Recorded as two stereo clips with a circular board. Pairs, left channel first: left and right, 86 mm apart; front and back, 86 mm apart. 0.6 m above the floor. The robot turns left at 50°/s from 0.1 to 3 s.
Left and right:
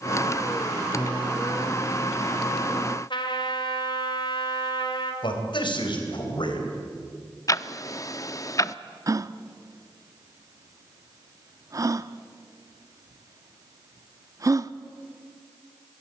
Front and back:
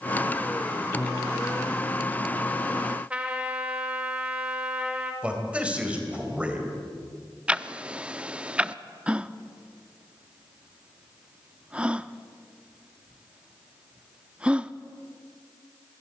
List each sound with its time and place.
3.1 s a trumpet: 105° left, 2 m
5.2 s a man speaking: 105° left, 3.5 m
7.5 s ticking: 110° left, 0.5 m
9.1 s a gasp: 110° right, 0.5 m